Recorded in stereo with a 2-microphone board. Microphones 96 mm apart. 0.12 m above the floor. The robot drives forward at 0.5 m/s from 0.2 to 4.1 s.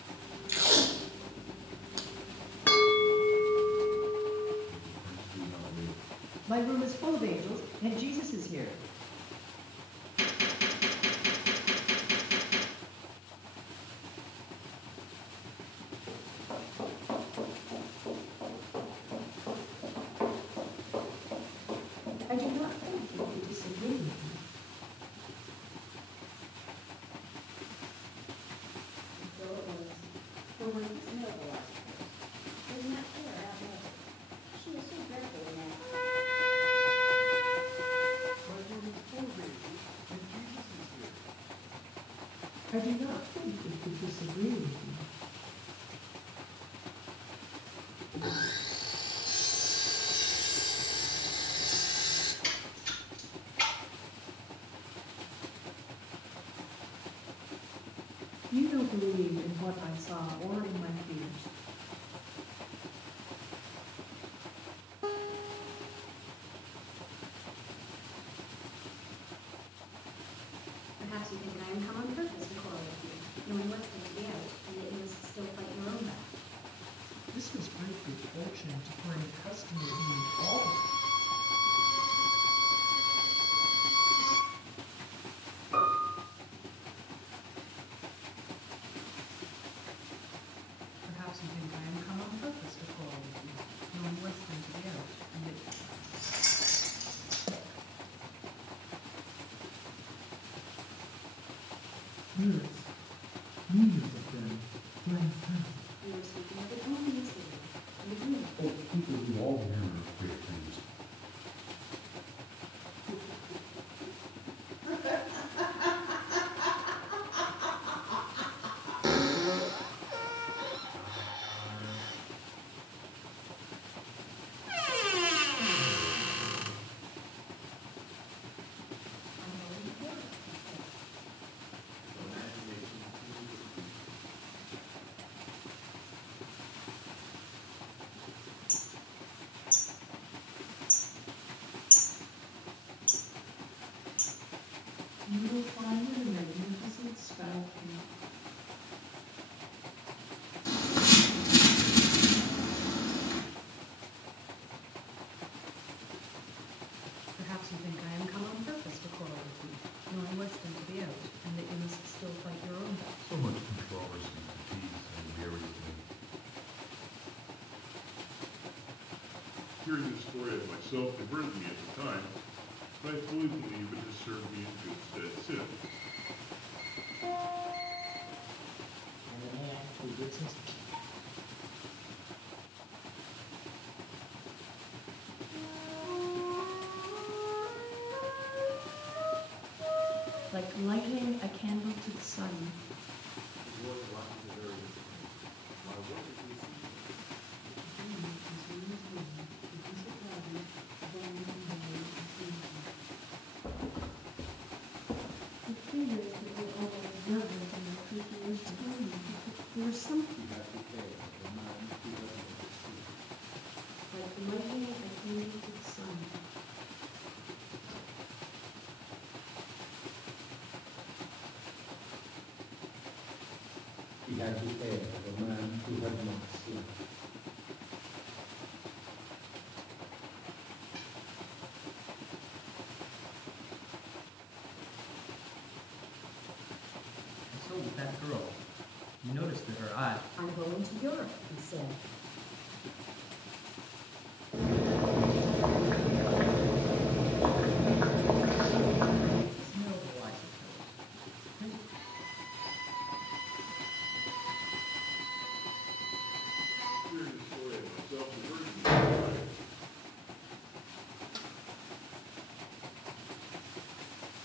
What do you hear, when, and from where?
0.5 s tape being pulled: 25° right (ahead or behind), 1.1 m; by 2.1 s 35° right (ahead or behind), 0.8 m
2.7 s a bell: 20° left (ahead or behind), 1.3 m; by 4.6 s 15° left (ahead or behind), 1.7 m
4.7 s a man speaking: 20° left (ahead or behind), 4.5 m
6.5 s a man speaking: 25° right (ahead or behind), 2.5 m
10.2 s a gunshot: 35° right (ahead or behind), 1.4 m
16.1 s running footsteps: 20° left (ahead or behind), 3 m; by 23.3 s 15° right (ahead or behind), 7.5 m
22.3 s a woman speaking: 45° right (ahead or behind), 1.9 m
29.2 s a woman speaking: 35° right (ahead or behind), 4 m
30.9 s a woman speaking: 15° right (ahead or behind), 2.5 m
35.8 s a trumpet: 10° left (ahead or behind), 0.6 m
38.5 s a man speaking: 15° right (ahead or behind), 3 m
42.7 s a woman speaking: 5° right (ahead or behind), 2 m
48.1 s sawing: 60° left (ahead or behind), 0.7 m
52.4 s a splash: 10° left (ahead or behind), 2.5 m
58.5 s a woman speaking: 35° right (ahead or behind), 2.5 m
65.0 s a guitar: 45° right (ahead or behind), 0.5 m
71.0 s a woman speaking: 15° left (ahead or behind), 1.4 m
77.3 s a woman speaking: 5° right (ahead or behind), 1.3 m
79.8 s a violin: 50° left (ahead or behind), 0.6 m
85.7 s a piano: 5° right (ahead or behind), 3.5 m
91.1 s a woman speaking: 5° right (ahead or behind), 1.3 m
95.7 s keys jangling: 30° right (ahead or behind), 3 m
97.5 s a splash: 45° right (ahead or behind), 0.8 m
102.3 s a man speaking: 40° left (ahead or behind), 1.8 m
106.0 s a woman speaking: 30° left (ahead or behind), 1.4 m
108.6 s a man speaking: 55° left (ahead or behind), 3.5 m
113.1 s laughter: 70° left (ahead or behind), 4 m
119.0 s a cupboard door: 40° right (ahead or behind), 0.8 m
124.7 s a squeak: 20° right (ahead or behind), 0.8 m
129.4 s a woman speaking: 20° left (ahead or behind), 2 m
132.1 s a man speaking: 10° right (ahead or behind), 2.5 m
138.7 s hammering: 15° right (ahead or behind), 1.1 m
145.3 s a woman speaking: 40° right (ahead or behind), 2 m
150.7 s a bird: 35° left (ahead or behind), 1.5 m
157.4 s a woman speaking: 20° right (ahead or behind), 1.3 m
163.2 s a man speaking: 15° left (ahead or behind), 1.1 m
169.8 s a man speaking: 30° right (ahead or behind), 1.5 m
175.8 s an alarm clock: 40° left (ahead or behind), 4 m
177.2 s a guitar: 5° right (ahead or behind), 4.5 m
179.3 s a man speaking: 45° left (ahead or behind), 2 m
180.7 s dripping: 45° right (ahead or behind), 2.5 m
185.5 s a flute: 25° right (ahead or behind), 3 m
190.5 s a woman speaking: 5° right (ahead or behind), 1.1 m
193.6 s a man speaking: 5° right (ahead or behind), 3.5 m
197.8 s a woman speaking: 35° left (ahead or behind), 1.9 m
203.6 s a thud: 30° left (ahead or behind), 1.1 m
205.7 s a woman speaking: 40° right (ahead or behind), 2.5 m
208.5 s a woman speaking: centre (ahead or behind), 1.4 m
210.4 s a man speaking: centre (ahead or behind), 2.5 m
214.1 s a woman speaking: 35° left (ahead or behind), 2 m
217.9 s a pop: 5° right (ahead or behind), 4 m
224.3 s a man speaking: 30° right (ahead or behind), 4.5 m
230.9 s a snare drum: centre (ahead or behind), 4.5 m
237.5 s a man speaking: 10° left (ahead or behind), 1.1 m
240.4 s a woman speaking: 30° left (ahead or behind), 1.2 m
244.5 s boiling: 20° right (ahead or behind), 1.0 m
249.5 s a woman speaking: 25° right (ahead or behind), 1.4 m
251.9 s a violin: 20° right (ahead or behind), 1.7 m
257.1 s a man speaking: 10° right (ahead or behind), 3 m
258.8 s a door slam: 45° left (ahead or behind), 4.5 m
261.4 s a snare drum: 45° right (ahead or behind), 0.9 m